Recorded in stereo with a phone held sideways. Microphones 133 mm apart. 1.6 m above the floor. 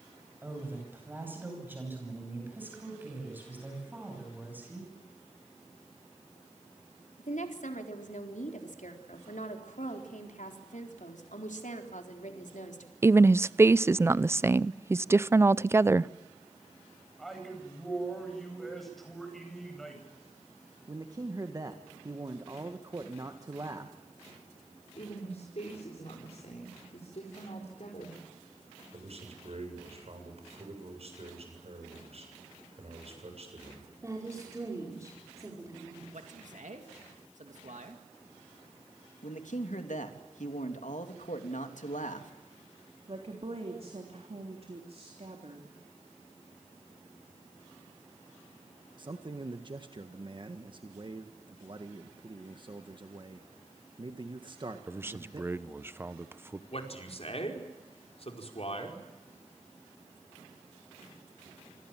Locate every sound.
0.4 s a woman speaking: 15° right (ahead or behind), 9 m
7.2 s a woman speaking: 80° left, 4 m
13.0 s a woman speaking: 20° right (ahead or behind), 0.6 m
17.2 s a man speaking: centre (ahead or behind), 8.5 m
20.9 s a man speaking: 30° right (ahead or behind), 1.8 m
25.0 s a woman speaking: 55° left (ahead or behind), 4.5 m
28.9 s a man speaking: 55° right (ahead or behind), 8 m
34.0 s a woman speaking: 25° right (ahead or behind), 5 m
36.1 s a man speaking: 75° right (ahead or behind), 2.5 m
39.2 s a man speaking: 75° left (ahead or behind), 3 m
43.1 s a woman speaking: 50° right (ahead or behind), 3.5 m
49.0 s a man speaking: 40° right (ahead or behind), 1.6 m
54.9 s a man speaking: 20° right (ahead or behind), 1.1 m
56.7 s a man speaking: 50° left (ahead or behind), 5 m